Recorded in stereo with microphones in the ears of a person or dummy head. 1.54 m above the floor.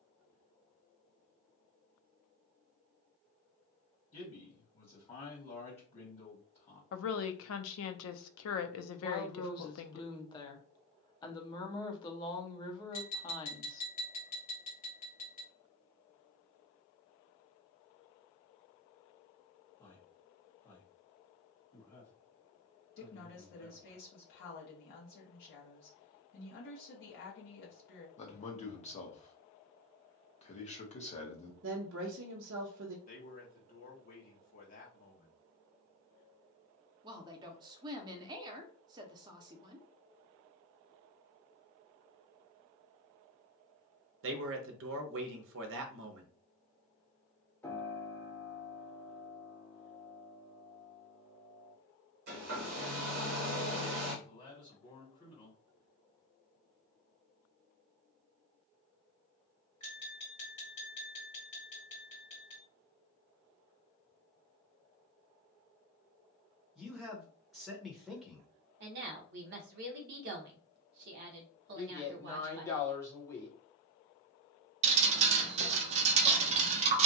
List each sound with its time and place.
4.1 s a man speaking: 30° left (ahead or behind), 1.6 m
6.9 s a woman speaking: 80° left, 0.6 m
9.0 s a woman speaking: 25° left (ahead or behind), 0.6 m
12.9 s tapping: 40° left (ahead or behind), 1.0 m
19.8 s a man speaking: 15° left (ahead or behind), 1.2 m
23.0 s a woman speaking: 55° left (ahead or behind), 1.0 m
28.2 s a man speaking: 30° left (ahead or behind), 0.9 m
31.6 s a woman speaking: 65° right (ahead or behind), 0.5 m
33.1 s a man speaking: 40° left (ahead or behind), 1.2 m
37.0 s a woman speaking: 20° right (ahead or behind), 0.7 m
44.2 s a man speaking: 65° right (ahead or behind), 0.6 m
47.6 s a piano: 15° left (ahead or behind), 0.7 m
52.3 s a hair dryer: 55° right (ahead or behind), 1.1 m
54.2 s a man speaking: 30° left (ahead or behind), 1.7 m
59.8 s tapping: 25° left (ahead or behind), 1.9 m
66.8 s a man speaking: centre (ahead or behind), 0.9 m
68.8 s a woman speaking: 55° right (ahead or behind), 0.6 m
71.8 s a woman speaking: 10° left (ahead or behind), 0.8 m
74.8 s dripping: 35° right (ahead or behind), 0.6 m